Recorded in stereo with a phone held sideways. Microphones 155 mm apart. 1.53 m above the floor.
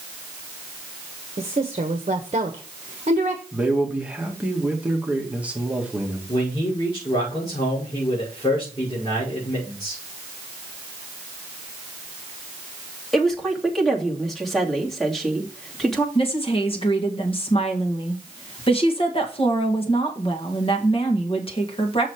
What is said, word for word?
His sister was less delicate and direct. They will be happy with their greatness and loveliness. When he reached Rockland's home, he would at first be denied admittance. It was quite wicked of you, Mister Sedley, said she, to talk. Missus Hayes greeted them smilingly, but she said that Flora was not well and that Mammy would take her breakfast.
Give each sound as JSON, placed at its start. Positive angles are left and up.
{"t": 1.4, "sound": "a woman speaking", "side_deg": -50, "distance_m": 1.1}
{"t": 3.5, "sound": "a man speaking", "side_deg": -10, "distance_m": 1.9}
{"t": 6.3, "sound": "a man speaking", "side_deg": 30, "distance_m": 5.0}
{"t": 13.1, "sound": "a woman speaking", "side_deg": 0, "distance_m": 2.5}
{"t": 16.1, "sound": "a woman speaking", "side_deg": 40, "distance_m": 1.8}